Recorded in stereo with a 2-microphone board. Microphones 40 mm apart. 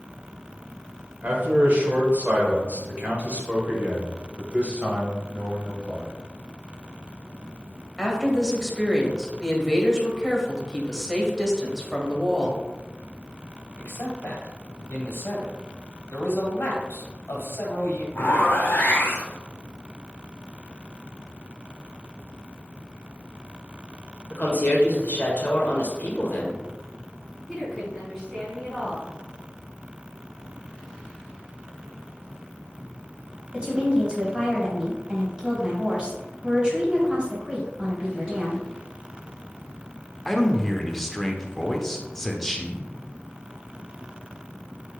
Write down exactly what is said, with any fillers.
After a short silence, the Countess spoke again, but this time no one replied. After this experience, the invaders were careful to keep a safe distance from the wall. Except that, in the center, there was a lapse of several years. The concierges of the chateau are honest people, then. Peter couldn't understand me at all. The two Indians who had fired at me and had killed my horse were retreating across the creek on a beaver dam. I don't hear any strange voice, said she.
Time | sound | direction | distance
1.2 | a man speaking | 50° right (ahead or behind) | 1.8 m
8.0 | a woman speaking | 10° right (ahead or behind) | 1.7 m
13.8 | a man speaking | 70° left (ahead or behind) | 2.0 m
18.1 | a zipper | 70° left (ahead or behind) | 2 m
24.3 | a woman speaking | 50° left (ahead or behind) | 1.7 m
27.5 | a woman speaking | 5° left (ahead or behind) | 3 m
33.5 | a woman speaking | 20° right (ahead or behind) | 2.5 m
40.2 | a man speaking | 10° left (ahead or behind) | 0.9 m